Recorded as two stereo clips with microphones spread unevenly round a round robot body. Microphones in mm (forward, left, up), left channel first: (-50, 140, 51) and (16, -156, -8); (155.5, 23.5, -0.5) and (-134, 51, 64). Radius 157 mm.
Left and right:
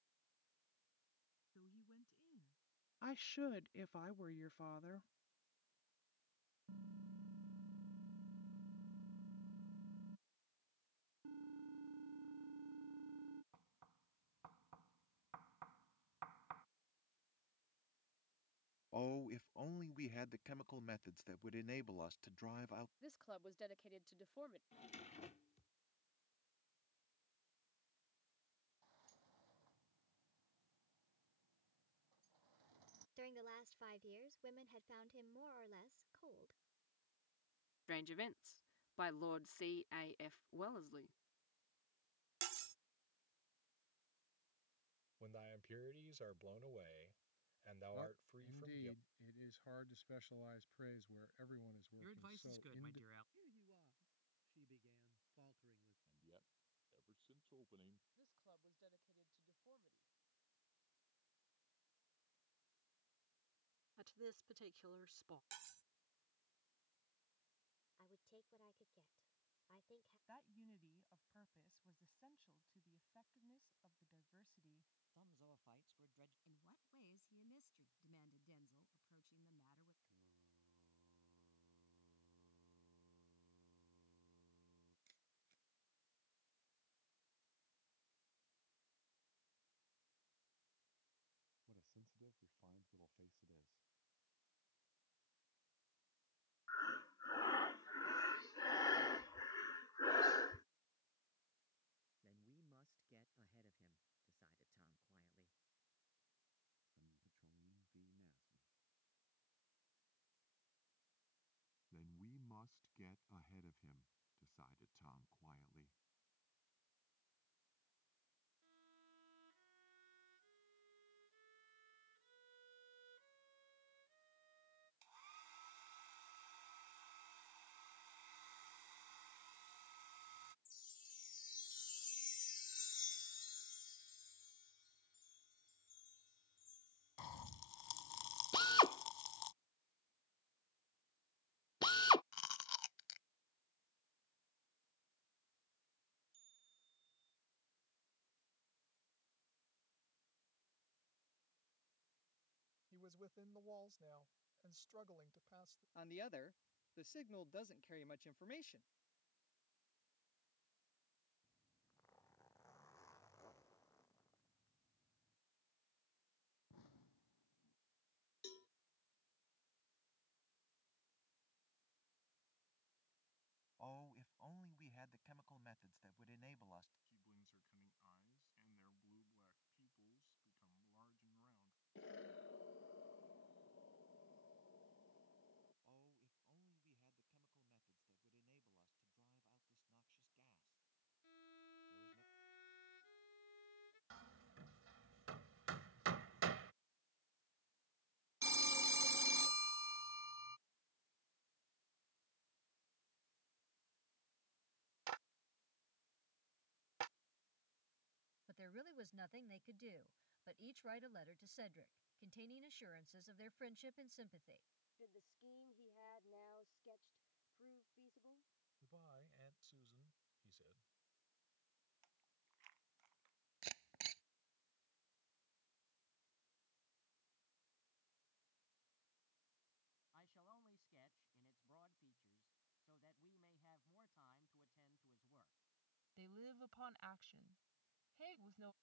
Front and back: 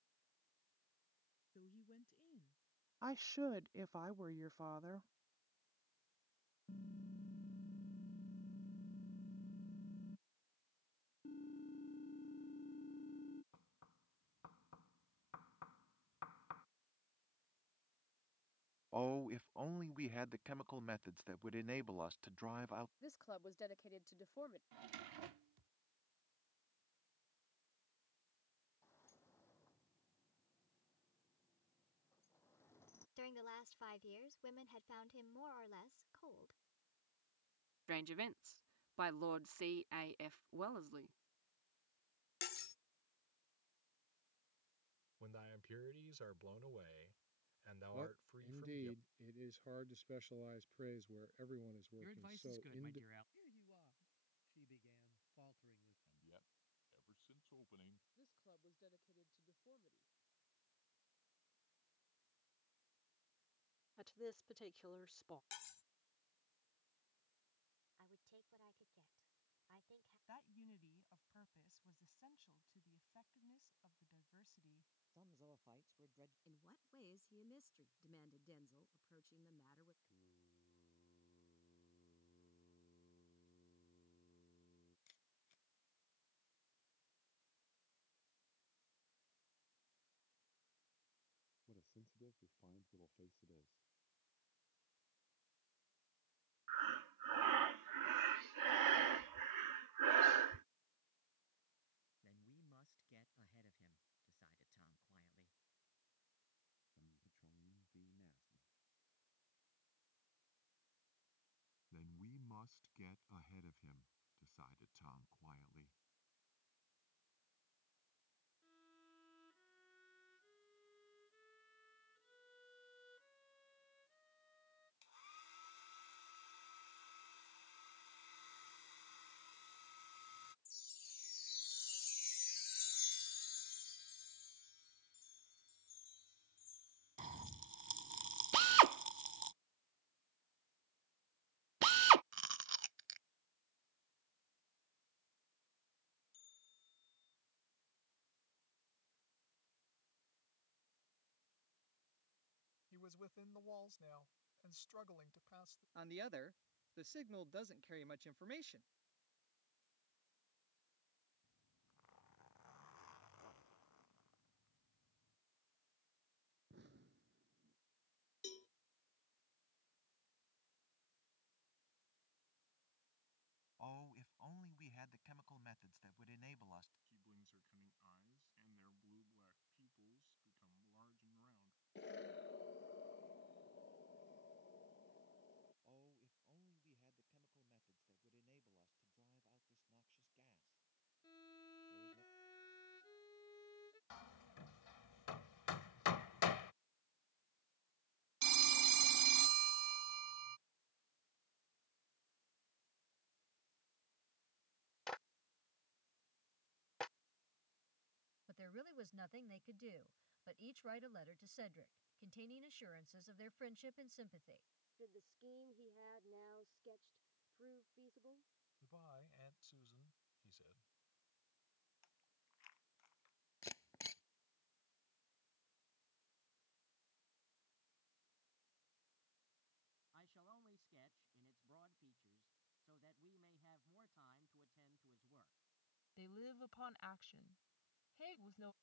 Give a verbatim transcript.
So he went in. I should if I were your father. Oh, if only we had the chemical methods that would enable us to drive out. This club was dedicated to deformity. During the last five years, women had found him more or less cold. Strange Events by Lord C A F Wellesley. When thy impurities are blown away, and thou but art free indeed, from guilt. Indeed, it is hard to specialize praise where everyone is working. Your advice so is good, my dear Al. Here you are, she began, falteringly. And yet, ever since opening, this club was dedicated to deformity. At this particular spot. I would take what I could get. I think that unity of purpose was essential to the effectiveness of the diversity. Some zoophytes were dredged. In what way is he a mystery? Demanded Denzel, approaching the matter with. What a sensitive, refined little face it is. Then we must get ahead of him, decided Tom quietly. From Petroleum v. Nasby. Then we must get ahead of him, decided Tom quietly. He was within the walls now, and struggling to pass. The On the other, the signal doesn't carry much information. Oh, if only we had the chemical methods that would enable us to keep blinks her cunning eyes, and their blue-black pupils become large and round. Oh, if only we had the chemical methods that would enable us to drive out this noxious gas. There is no... But there really was nothing they could do, but each write a letter to Cedric, containing assurances of their friendship and sympathy. Did the scheme he had now sketched prove feasible? Goodbye, Aunt Susan, he said. I shall only sketch in its broad features so that we may have more time to attend to his work. They live upon action. Haig was no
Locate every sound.
1.6 s a woman speaking: 60° left
3.0 s a woman speaking: 80° left
6.7 s typing on a keyboard: 75° right
13.5 s knocking: 50° right
18.9 s a man speaking: 65° left
23.0 s a woman speaking: 15° right
24.7 s a drawer: 175° left
28.8 s a sliding door: 90° right
33.2 s a woman speaking: 25° right
37.9 s a woman speaking: 145° left
42.4 s cutlery clinking: 55° right
45.2 s a man speaking: 140° right
47.9 s a man speaking: 110° left
52.0 s a man speaking: 125° right
53.3 s a man speaking: 30° right
56.1 s a man speaking: straight ahead
58.2 s a woman speaking: 70° right
64.0 s a woman speaking: 85° right
65.5 s cutlery clinking: 40° right
68.0 s a woman speaking: straight behind
70.3 s a woman speaking: 15° left
75.1 s a man speaking: 105° right
76.5 s a woman speaking: 75° left
80.0 s singing: 75° right
85.1 s a camera shutter: 15° right
91.7 s a man speaking: 80° right
96.7 s breathing: 175° right
102.2 s a man speaking: 5° left
107.0 s a man speaking: 35° right
111.9 s a man speaking: 20° left
118.6 s a violin: 95° right
125.0 s a hair dryer: 60° right
130.7 s a chime: 35° left
137.2 s a pop: 110° left
138.5 s a drill: 175° right
142.3 s chewing: 120° left
146.3 s a bell: 5° right
152.9 s a woman speaking: straight ahead
155.9 s a woman speaking: 155° left
161.4 s a zipper: 20° left
166.7 s an explosion: 120° left
168.4 s a cowbell: 45° left
173.8 s a man speaking: 20° left
177.1 s a man speaking: 135° left
181.9 s an explosion: 50° left
185.8 s a man speaking: 115° right
191.2 s a violin: 70° left
194.1 s hammering: 30° right
198.4 s a phone ringing: 155° right
205.1 s a clap: 90° right
208.5 s a woman speaking: 130° right
215.0 s a woman speaking: 125° left
218.8 s a man speaking: 30° right
222.0 s chewing: 45° right
223.6 s a camera shutter: 90° right
230.1 s a man speaking: 130° left
236.2 s a woman speaking: 45° right